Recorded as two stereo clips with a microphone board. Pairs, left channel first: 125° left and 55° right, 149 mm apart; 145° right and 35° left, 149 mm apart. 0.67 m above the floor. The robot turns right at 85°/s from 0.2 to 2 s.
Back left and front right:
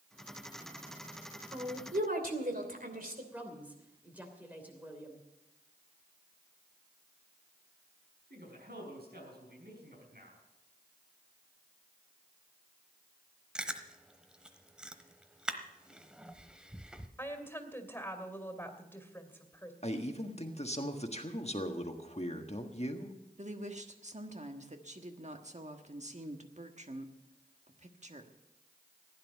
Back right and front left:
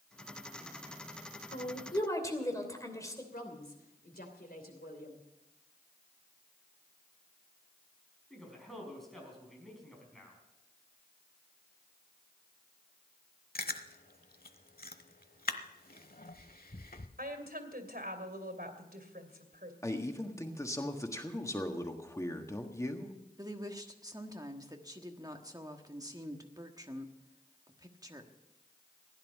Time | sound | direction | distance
1.5 | a woman speaking | 120° right | 2.5 m
3.3 | a woman speaking | 135° right | 3 m
8.3 | a man speaking | 55° right | 5.5 m
13.6 | chewing | 140° right | 0.9 m
17.2 | a woman speaking | 50° left | 2.5 m
19.8 | a man speaking | 150° left | 1.6 m
23.4 | a woman speaking | 30° right | 1.4 m